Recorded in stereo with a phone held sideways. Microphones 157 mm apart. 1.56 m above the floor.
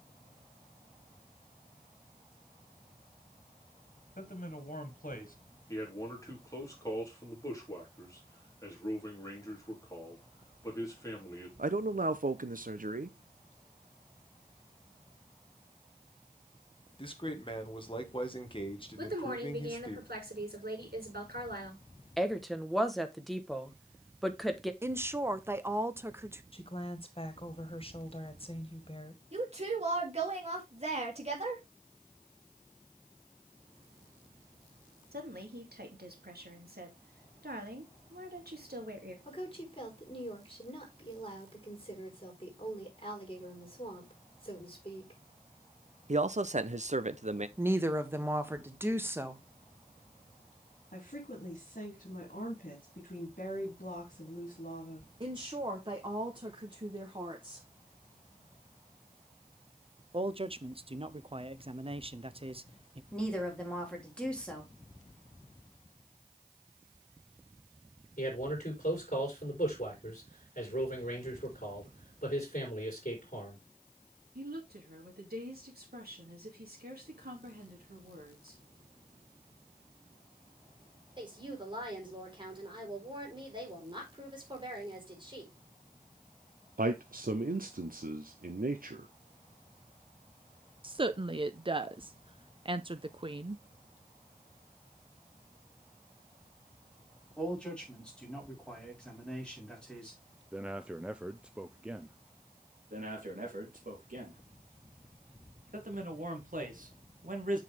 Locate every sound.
4.2 s a man speaking: 60° left (ahead or behind), 1.5 m
5.7 s a man speaking: 20° left (ahead or behind), 4 m
11.6 s a man speaking: 60° right (ahead or behind), 0.6 m
17.0 s a man speaking: 35° left (ahead or behind), 1.6 m
19.0 s a woman speaking: 80° right, 4.5 m
22.2 s a woman speaking: centre (ahead or behind), 1.2 m
24.8 s a woman speaking: 15° right (ahead or behind), 0.8 m
26.5 s a woman speaking: 35° left (ahead or behind), 1.5 m
29.3 s a woman speaking: 40° right (ahead or behind), 3 m
35.1 s a woman speaking: 80° right, 2.5 m
39.2 s a woman speaking: 35° left (ahead or behind), 4.5 m
46.1 s a man speaking: 50° right (ahead or behind), 0.7 m
47.6 s a woman speaking: 15° right (ahead or behind), 1.3 m
50.9 s a woman speaking: 65° left (ahead or behind), 3 m
55.2 s a woman speaking: 30° right (ahead or behind), 1.2 m
60.1 s a man speaking: 35° right (ahead or behind), 0.7 m
63.1 s a woman speaking: 5° left (ahead or behind), 3 m
68.2 s a man speaking: 50° left (ahead or behind), 4.5 m
74.3 s a woman speaking: 80° right, 2.5 m
81.2 s a woman speaking: 30° right (ahead or behind), 4 m
86.8 s a man speaking: 65° right (ahead or behind), 0.7 m
90.8 s a woman speaking: 35° right (ahead or behind), 0.5 m
97.4 s a man speaking: 5° left (ahead or behind), 5.5 m
100.5 s a man speaking: 5° right (ahead or behind), 0.6 m
102.9 s a man speaking: 60° right (ahead or behind), 3.5 m
105.7 s a man speaking: 60° right (ahead or behind), 2 m